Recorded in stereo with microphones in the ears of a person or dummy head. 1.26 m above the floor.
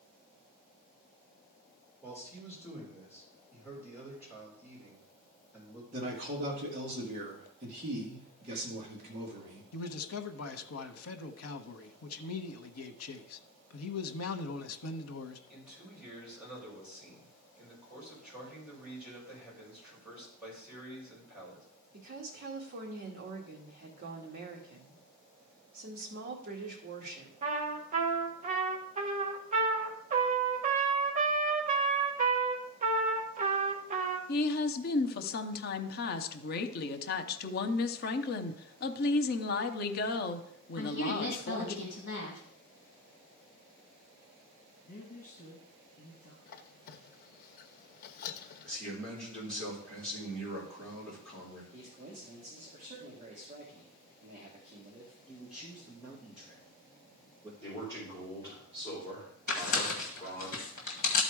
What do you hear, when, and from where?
2.0 s a man speaking: 10° right (ahead or behind), 3.5 m
5.9 s a man speaking: 40° right (ahead or behind), 1.6 m
9.7 s a man speaking: 80° left, 0.9 m
15.5 s a man speaking: 10° right (ahead or behind), 5 m
21.9 s a woman speaking: 55° right (ahead or behind), 1.8 m
27.4 s a trumpet: 40° right (ahead or behind), 1.1 m
34.3 s a woman speaking: 55° left (ahead or behind), 0.9 m
40.8 s a woman speaking: 40° left (ahead or behind), 2 m
44.8 s a man speaking: 40° left (ahead or behind), 2.0 m
46.5 s a squeak: 50° left (ahead or behind), 0.7 m
48.6 s a man speaking: 5° right (ahead or behind), 4 m
51.7 s a man speaking: 40° right (ahead or behind), 1.6 m
55.3 s a man speaking: 5° right (ahead or behind), 2.5 m
57.6 s a man speaking: 15° left (ahead or behind), 4 m
59.5 s tearing paper: 40° left (ahead or behind), 1.7 m